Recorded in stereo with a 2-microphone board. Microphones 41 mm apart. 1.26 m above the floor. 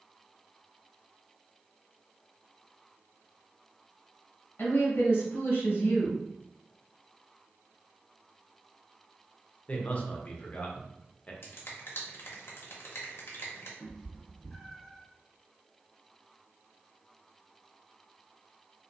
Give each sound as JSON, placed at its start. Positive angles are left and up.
{"t": 4.6, "sound": "a woman speaking", "side_deg": 65, "distance_m": 1.0}
{"t": 9.7, "sound": "a man speaking", "side_deg": 30, "distance_m": 0.6}
{"t": 11.4, "sound": "a finger snap", "side_deg": 75, "distance_m": 0.7}
{"t": 13.8, "sound": "a cat meowing", "side_deg": 0, "distance_m": 0.6}